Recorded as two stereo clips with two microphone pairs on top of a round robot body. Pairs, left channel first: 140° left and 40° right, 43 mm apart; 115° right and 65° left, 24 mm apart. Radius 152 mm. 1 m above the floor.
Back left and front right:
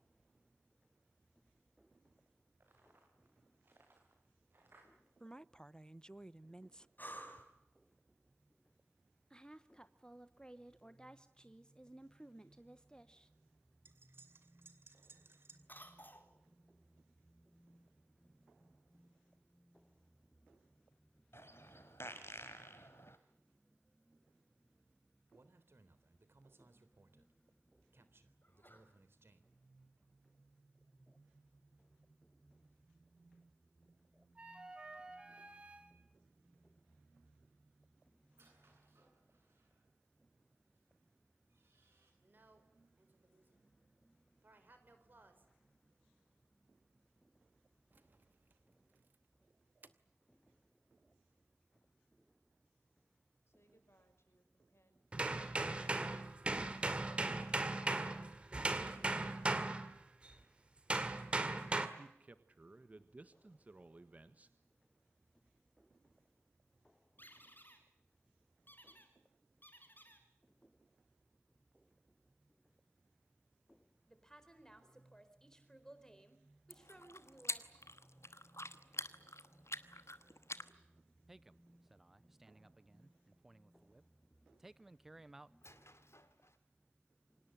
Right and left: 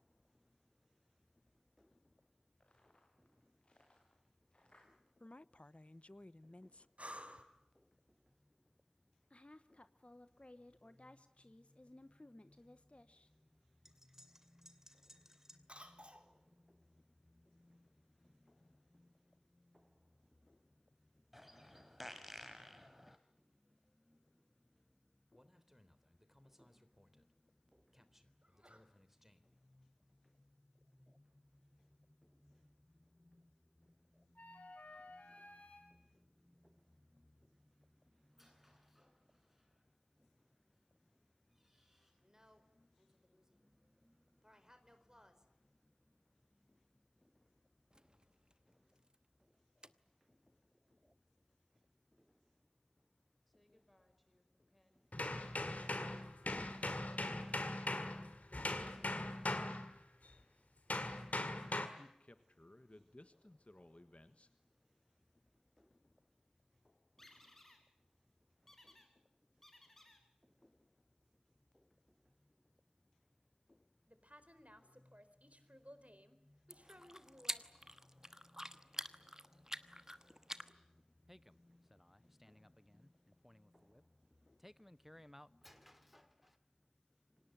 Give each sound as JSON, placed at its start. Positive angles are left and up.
{"t": 2.6, "sound": "footsteps", "azimuth_deg": -75, "distance_m": 7.5}
{"t": 5.2, "sound": "a woman speaking", "azimuth_deg": -145, "distance_m": 0.8}
{"t": 7.0, "sound": "breathing", "azimuth_deg": 95, "distance_m": 3.0}
{"t": 9.3, "sound": "a woman speaking", "azimuth_deg": -145, "distance_m": 1.2}
{"t": 13.8, "sound": "cutlery clinking", "azimuth_deg": -5, "distance_m": 2.5}
{"t": 15.7, "sound": "a cough", "azimuth_deg": 100, "distance_m": 4.0}
{"t": 21.3, "sound": "a bird", "azimuth_deg": 165, "distance_m": 1.1}
{"t": 25.3, "sound": "a man speaking", "azimuth_deg": -10, "distance_m": 3.5}
{"t": 28.4, "sound": "a sneeze", "azimuth_deg": 100, "distance_m": 5.5}
{"t": 34.4, "sound": "a flute", "azimuth_deg": -100, "distance_m": 4.0}
{"t": 38.3, "sound": "a squeak", "azimuth_deg": -15, "distance_m": 10.0}
{"t": 42.2, "sound": "a woman speaking", "azimuth_deg": 0, "distance_m": 5.5}
{"t": 47.9, "sound": "keys jangling", "azimuth_deg": 10, "distance_m": 0.8}
{"t": 53.5, "sound": "a woman speaking", "azimuth_deg": 155, "distance_m": 6.0}
{"t": 55.1, "sound": "hammering", "azimuth_deg": -105, "distance_m": 1.8}
{"t": 62.0, "sound": "a man speaking", "azimuth_deg": -85, "distance_m": 1.7}
{"t": 67.2, "sound": "a squeak", "azimuth_deg": 180, "distance_m": 1.3}
{"t": 74.1, "sound": "a woman speaking", "azimuth_deg": 65, "distance_m": 4.0}
{"t": 76.7, "sound": "chewing", "azimuth_deg": 135, "distance_m": 1.1}
{"t": 81.3, "sound": "a man speaking", "azimuth_deg": 30, "distance_m": 0.9}
{"t": 85.6, "sound": "a squeak", "azimuth_deg": 155, "distance_m": 1.6}